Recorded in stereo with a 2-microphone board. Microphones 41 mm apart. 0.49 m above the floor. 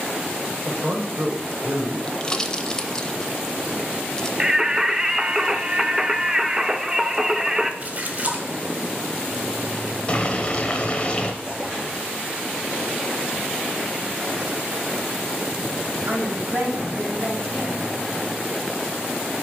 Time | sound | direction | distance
0.7 | a man speaking | 40° right (ahead or behind) | 2.5 m
2.1 | a pop | 15° left (ahead or behind) | 0.6 m
4.4 | singing | 15° right (ahead or behind) | 0.6 m
7.8 | a splash | 40° right (ahead or behind) | 1.1 m
10.1 | boiling | 30° left (ahead or behind) | 1.2 m
11.4 | tearing paper | 25° right (ahead or behind) | 6 m
16.1 | a woman speaking | 60° right (ahead or behind) | 3 m